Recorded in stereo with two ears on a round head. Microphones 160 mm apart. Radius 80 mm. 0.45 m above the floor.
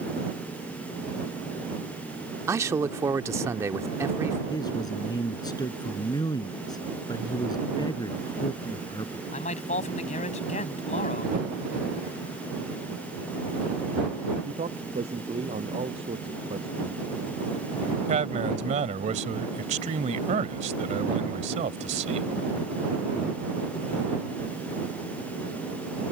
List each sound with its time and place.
2.5 s a man speaking: 15° right (ahead or behind)
4.5 s a man speaking: 25° left (ahead or behind)
9.3 s a man speaking: 40° left (ahead or behind)
14.4 s a man speaking: 35° right (ahead or behind)
18.1 s a man speaking: 40° right (ahead or behind)